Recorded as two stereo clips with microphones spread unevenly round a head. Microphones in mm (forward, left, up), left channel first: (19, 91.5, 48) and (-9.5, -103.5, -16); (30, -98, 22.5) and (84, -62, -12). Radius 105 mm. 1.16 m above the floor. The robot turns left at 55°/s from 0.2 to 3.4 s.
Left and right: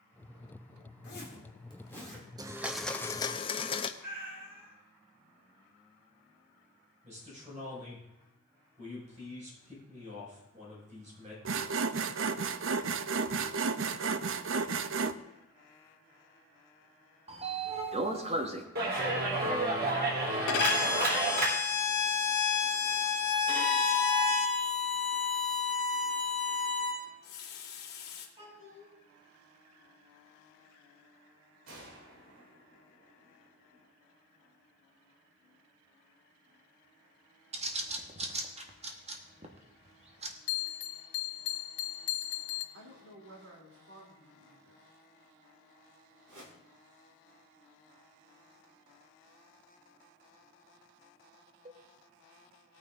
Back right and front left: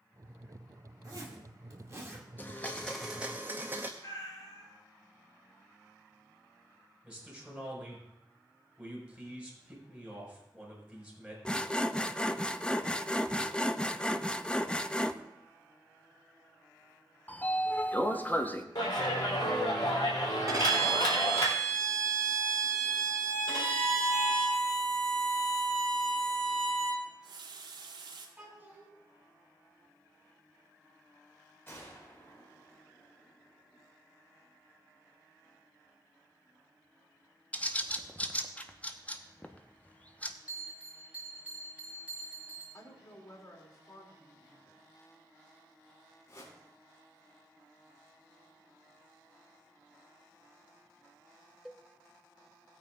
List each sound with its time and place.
1.0 s a zipper: 45° left, 2.5 m; by 2.3 s 20° right, 2.5 m
2.4 s a blender: straight behind, 0.6 m; by 3.9 s 125° left, 0.6 m
4.0 s a cat meowing: 145° right, 4 m
7.0 s a man speaking: 40° right, 6 m
11.4 s sawing: 120° right, 0.5 m
17.3 s a sliding door: 65° right, 1.1 m
18.8 s a clap: 140° right, 3.5 m
20.5 s a violin: 70° left, 1.4 m
23.5 s a violin: 45° right, 6.5 m
27.0 s a running tap: 50° left, 1.7 m
28.4 s a child speaking: 40° right, 7 m
31.7 s a gunshot: 90° right, 4.5 m
37.5 s a bird: 60° right, 1.2 m
40.5 s a bell: 105° left, 0.9 m
42.7 s a woman speaking: 105° right, 3 m
46.3 s a whoosh: 110° right, 4.5 m
51.6 s a cowbell: 50° right, 0.8 m